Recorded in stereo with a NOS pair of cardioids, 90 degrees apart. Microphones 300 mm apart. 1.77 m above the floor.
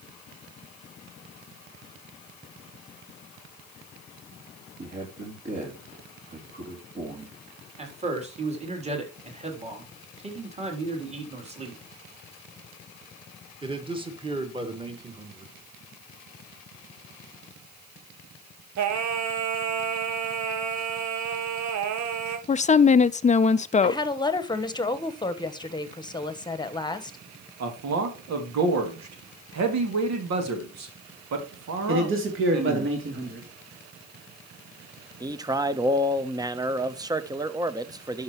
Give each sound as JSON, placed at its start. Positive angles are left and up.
{"t": 4.8, "sound": "a man speaking", "azimuth_deg": -40, "distance_m": 3.5}
{"t": 7.8, "sound": "a man speaking", "azimuth_deg": -20, "distance_m": 3.5}
{"t": 13.6, "sound": "a man speaking", "azimuth_deg": -15, "distance_m": 2.5}
{"t": 18.8, "sound": "singing", "azimuth_deg": -65, "distance_m": 1.7}
{"t": 22.5, "sound": "a woman speaking", "azimuth_deg": 25, "distance_m": 0.6}
{"t": 23.8, "sound": "a woman speaking", "azimuth_deg": 15, "distance_m": 1.4}
{"t": 27.6, "sound": "a man speaking", "azimuth_deg": -65, "distance_m": 2.5}
{"t": 31.9, "sound": "a man speaking", "azimuth_deg": -45, "distance_m": 3.0}
{"t": 35.2, "sound": "a man speaking", "azimuth_deg": -10, "distance_m": 0.9}